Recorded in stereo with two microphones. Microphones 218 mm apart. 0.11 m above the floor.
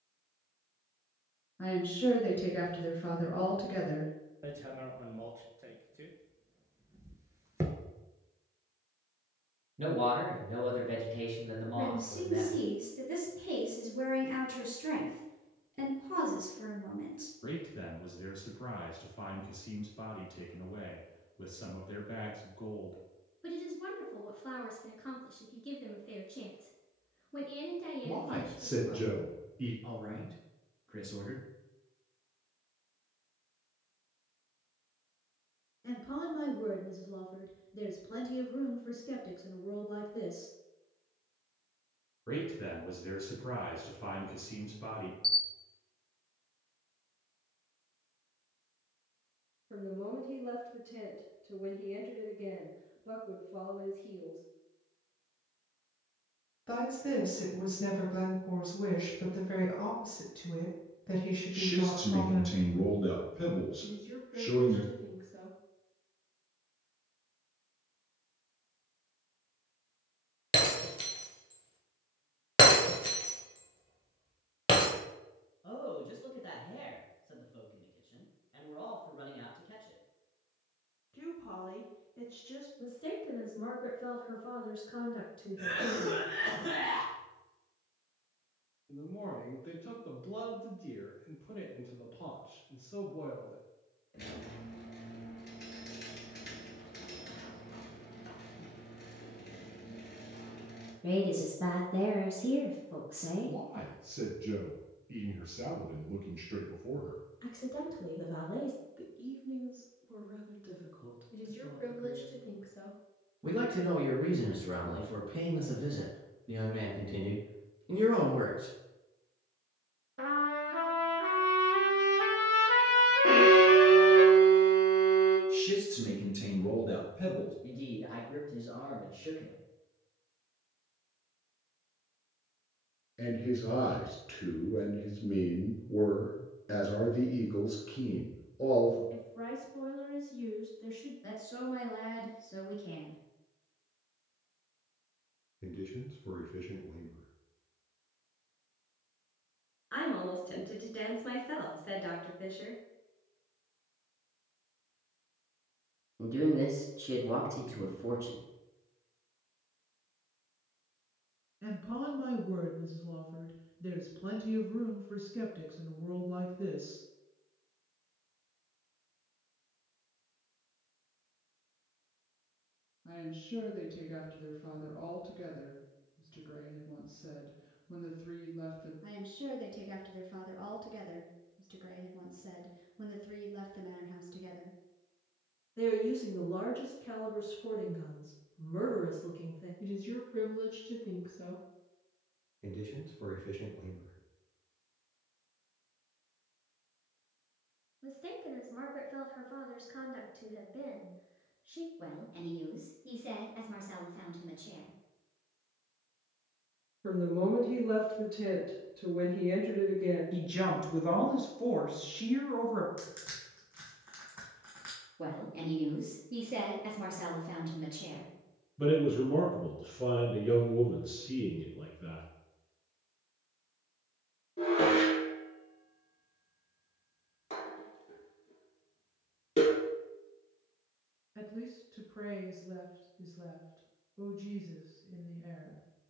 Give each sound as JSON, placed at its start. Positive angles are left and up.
{"t": 1.6, "sound": "a woman speaking", "side_deg": 10, "distance_m": 1.4}
{"t": 4.4, "sound": "hammering", "side_deg": -15, "distance_m": 0.6}
{"t": 9.8, "sound": "a man speaking", "side_deg": -35, "distance_m": 1.5}
{"t": 11.8, "sound": "a woman speaking", "side_deg": -40, "distance_m": 1.6}
{"t": 17.4, "sound": "a man speaking", "side_deg": 25, "distance_m": 1.2}
{"t": 23.4, "sound": "a woman speaking", "side_deg": 5, "distance_m": 1.5}
{"t": 28.0, "sound": "a man speaking", "side_deg": -5, "distance_m": 1.2}
{"t": 29.8, "sound": "a man speaking", "side_deg": 0, "distance_m": 1.7}
{"t": 35.8, "sound": "a woman speaking", "side_deg": 15, "distance_m": 1.1}
{"t": 42.3, "sound": "a man speaking", "side_deg": 15, "distance_m": 1.9}
{"t": 45.2, "sound": "a camera shutter", "side_deg": -20, "distance_m": 0.6}
{"t": 49.7, "sound": "a woman speaking", "side_deg": -35, "distance_m": 2.0}
{"t": 56.7, "sound": "a woman speaking", "side_deg": 5, "distance_m": 1.4}
{"t": 61.5, "sound": "a man speaking", "side_deg": 0, "distance_m": 1.5}
{"t": 63.8, "sound": "a woman speaking", "side_deg": -15, "distance_m": 1.5}
{"t": 70.5, "sound": "breaking glass", "side_deg": 20, "distance_m": 0.9}
{"t": 75.6, "sound": "a man speaking", "side_deg": 20, "distance_m": 1.3}
{"t": 81.1, "sound": "a woman speaking", "side_deg": 10, "distance_m": 1.5}
{"t": 82.8, "sound": "a woman speaking", "side_deg": 25, "distance_m": 1.1}
{"t": 85.6, "sound": "a cough", "side_deg": -55, "distance_m": 2.0}
{"t": 88.9, "sound": "a man speaking", "side_deg": 10, "distance_m": 1.6}
{"t": 94.1, "sound": "a squeak", "side_deg": 50, "distance_m": 0.7}
{"t": 101.0, "sound": "a woman speaking", "side_deg": -10, "distance_m": 1.4}
{"t": 103.5, "sound": "a man speaking", "side_deg": -55, "distance_m": 1.7}
{"t": 107.4, "sound": "a woman speaking", "side_deg": 20, "distance_m": 1.3}
{"t": 108.8, "sound": "a woman speaking", "side_deg": -10, "distance_m": 1.2}
{"t": 111.3, "sound": "a woman speaking", "side_deg": 10, "distance_m": 1.2}
{"t": 113.4, "sound": "a man speaking", "side_deg": -25, "distance_m": 1.8}
{"t": 120.2, "sound": "a trumpet", "side_deg": -60, "distance_m": 0.9}
{"t": 123.2, "sound": "a violin", "side_deg": 5, "distance_m": 1.1}
{"t": 125.5, "sound": "a man speaking", "side_deg": -10, "distance_m": 1.9}
{"t": 127.6, "sound": "a man speaking", "side_deg": 5, "distance_m": 1.9}
{"t": 133.2, "sound": "a man speaking", "side_deg": 15, "distance_m": 1.1}
{"t": 139.1, "sound": "a woman speaking", "side_deg": 5, "distance_m": 1.7}
{"t": 141.2, "sound": "a woman speaking", "side_deg": 15, "distance_m": 1.2}
{"t": 145.6, "sound": "a man speaking", "side_deg": 45, "distance_m": 1.7}
{"t": 149.9, "sound": "a woman speaking", "side_deg": 10, "distance_m": 1.2}
{"t": 156.2, "sound": "a man speaking", "side_deg": -15, "distance_m": 1.1}
{"t": 161.6, "sound": "a woman speaking", "side_deg": -10, "distance_m": 1.0}
{"t": 173.1, "sound": "a woman speaking", "side_deg": 20, "distance_m": 1.6}
{"t": 179.0, "sound": "a woman speaking", "side_deg": -20, "distance_m": 1.1}
{"t": 185.8, "sound": "a woman speaking", "side_deg": 10, "distance_m": 1.6}
{"t": 189.8, "sound": "a woman speaking", "side_deg": 20, "distance_m": 1.4}
{"t": 192.6, "sound": "a man speaking", "side_deg": -35, "distance_m": 1.9}
{"t": 198.0, "sound": "a woman speaking", "side_deg": -5, "distance_m": 1.1}
{"t": 202.0, "sound": "a woman speaking", "side_deg": -10, "distance_m": 1.7}
{"t": 207.0, "sound": "a woman speaking", "side_deg": -45, "distance_m": 1.6}
{"t": 210.3, "sound": "a woman speaking", "side_deg": -5, "distance_m": 1.3}
{"t": 213.0, "sound": "crushing", "side_deg": -5, "distance_m": 1.8}
{"t": 215.2, "sound": "a woman speaking", "side_deg": -50, "distance_m": 1.9}
{"t": 218.8, "sound": "a man speaking", "side_deg": -5, "distance_m": 1.8}
{"t": 224.6, "sound": "dishes clattering", "side_deg": 30, "distance_m": 0.8}
{"t": 231.3, "sound": "a woman speaking", "side_deg": -15, "distance_m": 1.1}